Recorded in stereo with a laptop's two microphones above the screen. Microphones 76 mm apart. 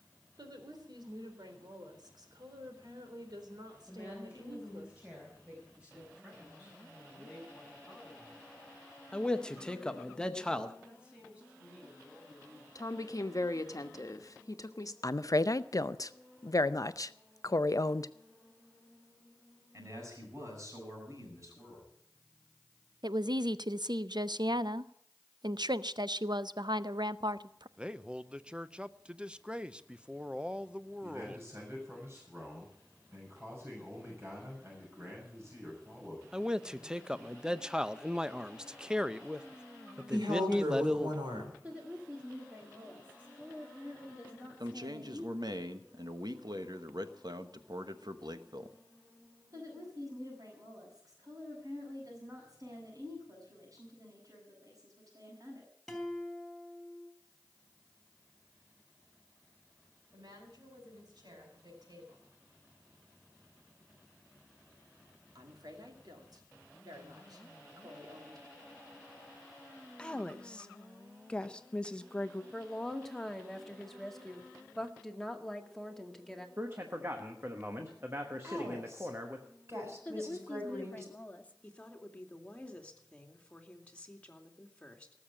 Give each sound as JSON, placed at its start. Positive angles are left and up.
{"t": 0.4, "sound": "a woman speaking", "side_deg": -70, "distance_m": 3.5}
{"t": 3.9, "sound": "a woman speaking", "side_deg": -20, "distance_m": 5.0}
{"t": 5.8, "sound": "a man speaking", "side_deg": -15, "distance_m": 9.5}
{"t": 9.1, "sound": "a man speaking", "side_deg": 10, "distance_m": 0.7}
{"t": 10.8, "sound": "a woman speaking", "side_deg": -15, "distance_m": 7.5}
{"t": 12.8, "sound": "a woman speaking", "side_deg": 50, "distance_m": 1.3}
{"t": 15.0, "sound": "a woman speaking", "side_deg": 50, "distance_m": 0.5}
{"t": 19.7, "sound": "a man speaking", "side_deg": -45, "distance_m": 6.5}
{"t": 23.0, "sound": "a woman speaking", "side_deg": -75, "distance_m": 0.5}
{"t": 27.8, "sound": "a man speaking", "side_deg": -15, "distance_m": 0.6}
{"t": 31.0, "sound": "a man speaking", "side_deg": -35, "distance_m": 7.5}
{"t": 36.3, "sound": "a man speaking", "side_deg": -10, "distance_m": 0.7}
{"t": 40.1, "sound": "a woman speaking", "side_deg": -80, "distance_m": 4.0}
{"t": 41.6, "sound": "a woman speaking", "side_deg": -20, "distance_m": 1.7}
{"t": 44.6, "sound": "a man speaking", "side_deg": -70, "distance_m": 1.0}
{"t": 49.5, "sound": "a woman speaking", "side_deg": -50, "distance_m": 7.0}
{"t": 55.9, "sound": "a guitar", "side_deg": 10, "distance_m": 3.5}
{"t": 60.1, "sound": "a woman speaking", "side_deg": -70, "distance_m": 6.0}
{"t": 65.3, "sound": "a woman speaking", "side_deg": -65, "distance_m": 2.5}
{"t": 70.0, "sound": "a woman speaking", "side_deg": 15, "distance_m": 1.2}
{"t": 72.5, "sound": "a woman speaking", "side_deg": 5, "distance_m": 1.9}
{"t": 76.6, "sound": "a man speaking", "side_deg": -35, "distance_m": 1.0}
{"t": 78.4, "sound": "a woman speaking", "side_deg": -35, "distance_m": 9.0}
{"t": 80.0, "sound": "a woman speaking", "side_deg": 20, "distance_m": 1.8}
{"t": 81.6, "sound": "a woman speaking", "side_deg": 15, "distance_m": 2.5}